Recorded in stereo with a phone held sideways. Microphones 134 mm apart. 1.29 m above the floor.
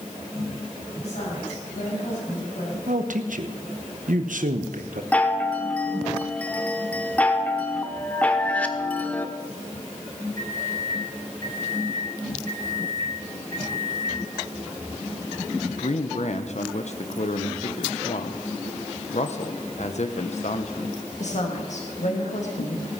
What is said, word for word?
I'll teach you. You'd soon pick up. Green branch on which the glittering chicken swung, rustled as if in astonishment. Besides, when the husband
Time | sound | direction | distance
1.0 | a woman speaking | 50° left (ahead or behind) | 7.5 m
2.9 | a man speaking | 80° right | 1.0 m
5.1 | a chime | 10° left (ahead or behind) | 0.9 m
10.4 | a microwave | 25° left (ahead or behind) | 6 m
15.7 | a man speaking | 60° left (ahead or behind) | 1.0 m
21.2 | a woman speaking | 60° left (ahead or behind) | 1.5 m